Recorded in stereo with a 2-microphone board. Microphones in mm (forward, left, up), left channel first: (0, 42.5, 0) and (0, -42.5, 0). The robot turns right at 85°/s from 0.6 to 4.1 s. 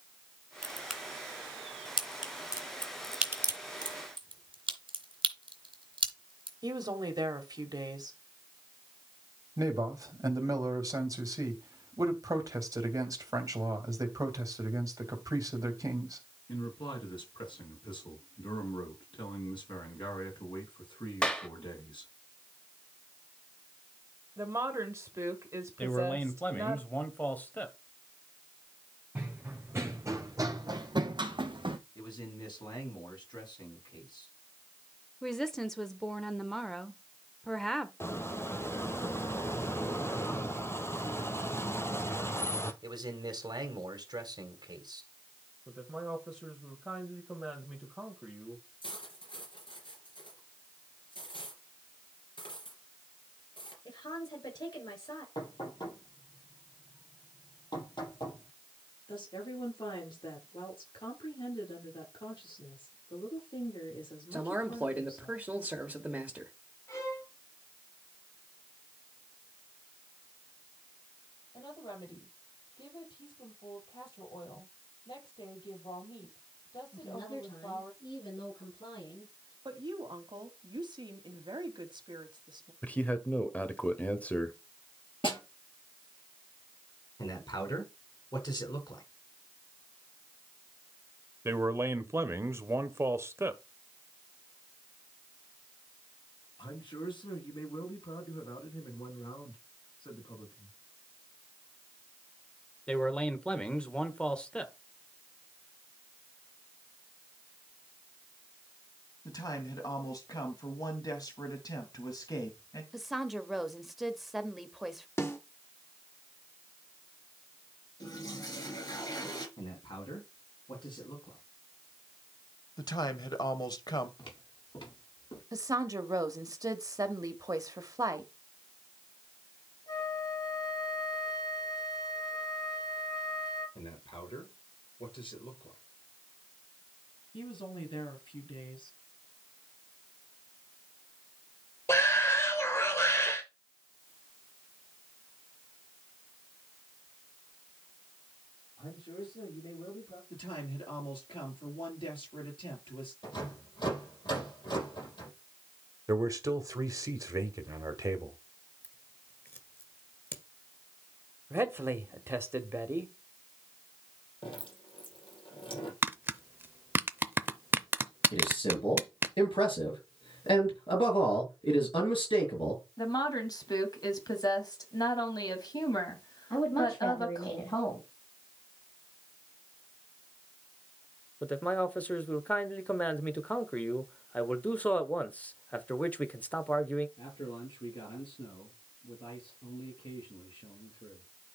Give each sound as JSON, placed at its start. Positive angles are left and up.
{"t": 0.6, "sound": "a crack", "side_deg": -25, "distance_m": 2.5}
{"t": 6.6, "sound": "a woman speaking", "side_deg": -50, "distance_m": 1.9}
{"t": 9.6, "sound": "a man speaking", "side_deg": -40, "distance_m": 2.5}
{"t": 16.5, "sound": "a man speaking", "side_deg": 70, "distance_m": 3.5}
{"t": 21.2, "sound": "a clap", "side_deg": 10, "distance_m": 1.3}
{"t": 24.4, "sound": "a woman speaking", "side_deg": -35, "distance_m": 1.5}
{"t": 25.8, "sound": "a man speaking", "side_deg": 20, "distance_m": 1.6}
{"t": 29.1, "sound": "running footsteps", "side_deg": -20, "distance_m": 2.0}
{"t": 31.9, "sound": "a man speaking", "side_deg": 55, "distance_m": 3.5}
{"t": 35.2, "sound": "a woman speaking", "side_deg": 5, "distance_m": 0.9}
{"t": 38.0, "sound": "a squeak", "side_deg": 30, "distance_m": 1.0}
{"t": 42.8, "sound": "a man speaking", "side_deg": -55, "distance_m": 2.0}
{"t": 45.7, "sound": "a man speaking", "side_deg": -10, "distance_m": 2.5}
{"t": 48.8, "sound": "cutlery clinking", "side_deg": 80, "distance_m": 3.5}
{"t": 53.9, "sound": "a woman speaking", "side_deg": 60, "distance_m": 6.0}
{"t": 55.4, "sound": "knocking", "side_deg": 55, "distance_m": 8.0}
{"t": 59.1, "sound": "a woman speaking", "side_deg": 65, "distance_m": 7.5}
{"t": 64.3, "sound": "a man speaking", "side_deg": -15, "distance_m": 1.4}
{"t": 66.9, "sound": "a violin", "side_deg": 40, "distance_m": 3.0}
{"t": 71.5, "sound": "a woman speaking", "side_deg": 65, "distance_m": 8.5}
{"t": 76.9, "sound": "a woman speaking", "side_deg": 55, "distance_m": 7.0}
{"t": 79.7, "sound": "a woman speaking", "side_deg": -60, "distance_m": 2.0}
{"t": 82.8, "sound": "a man speaking", "side_deg": 15, "distance_m": 1.4}
{"t": 85.2, "sound": "a snare drum", "side_deg": 75, "distance_m": 9.0}
{"t": 87.2, "sound": "a man speaking", "side_deg": 55, "distance_m": 4.0}
{"t": 91.5, "sound": "a man speaking", "side_deg": -30, "distance_m": 1.1}
{"t": 96.6, "sound": "a man speaking", "side_deg": 65, "distance_m": 4.0}
{"t": 102.9, "sound": "a man speaking", "side_deg": 10, "distance_m": 1.2}
{"t": 109.2, "sound": "a man speaking", "side_deg": 50, "distance_m": 2.0}
{"t": 112.9, "sound": "a woman speaking", "side_deg": 0, "distance_m": 1.2}
{"t": 115.2, "sound": "a snare drum", "side_deg": 30, "distance_m": 1.7}
{"t": 118.0, "sound": "a toilet flushing", "side_deg": 50, "distance_m": 4.5}
{"t": 119.6, "sound": "a man speaking", "side_deg": 70, "distance_m": 3.5}
{"t": 122.8, "sound": "a man speaking", "side_deg": 55, "distance_m": 1.3}
{"t": 124.2, "sound": "footsteps", "side_deg": 70, "distance_m": 8.0}
{"t": 125.5, "sound": "a woman speaking", "side_deg": -45, "distance_m": 1.2}
{"t": 129.9, "sound": "a flute", "side_deg": 50, "distance_m": 5.0}
{"t": 133.8, "sound": "a man speaking", "side_deg": 80, "distance_m": 5.0}
{"t": 137.3, "sound": "a woman speaking", "side_deg": 75, "distance_m": 4.0}
{"t": 141.9, "sound": "a shout", "side_deg": 30, "distance_m": 1.0}
{"t": 148.8, "sound": "a man speaking", "side_deg": 70, "distance_m": 6.5}
{"t": 150.3, "sound": "a man speaking", "side_deg": 70, "distance_m": 6.5}
{"t": 153.2, "sound": "a rattle", "side_deg": 60, "distance_m": 7.0}
{"t": 156.1, "sound": "a man speaking", "side_deg": -40, "distance_m": 1.6}
{"t": 158.8, "sound": "scissors", "side_deg": 25, "distance_m": 1.8}
{"t": 161.5, "sound": "a man speaking", "side_deg": -30, "distance_m": 1.3}
{"t": 164.4, "sound": "dripping", "side_deg": 85, "distance_m": 5.0}
{"t": 166.0, "sound": "tapping", "side_deg": -25, "distance_m": 0.6}
{"t": 168.3, "sound": "a man speaking", "side_deg": 80, "distance_m": 6.0}
{"t": 173.0, "sound": "a woman speaking", "side_deg": 50, "distance_m": 2.5}
{"t": 176.5, "sound": "a woman speaking", "side_deg": 50, "distance_m": 3.0}
{"t": 181.4, "sound": "a man speaking", "side_deg": 15, "distance_m": 0.8}
{"t": 187.2, "sound": "a man speaking", "side_deg": 75, "distance_m": 8.0}